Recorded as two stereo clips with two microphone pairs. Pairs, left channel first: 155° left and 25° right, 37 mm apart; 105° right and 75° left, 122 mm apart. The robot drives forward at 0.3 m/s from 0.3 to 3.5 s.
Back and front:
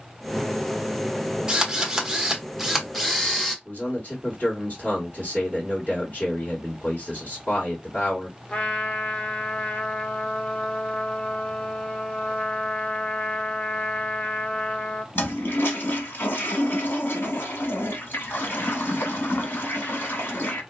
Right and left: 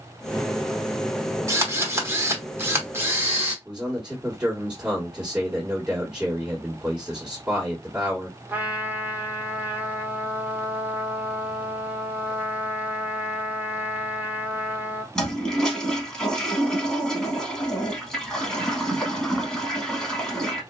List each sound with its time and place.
1.5 s a drill: 30° left, 1.1 m; by 3.5 s 100° left, 1.0 m
3.6 s a man speaking: 150° left, 1.5 m
8.5 s a trumpet: 135° left, 0.8 m
15.2 s a toilet flushing: 170° left, 1.2 m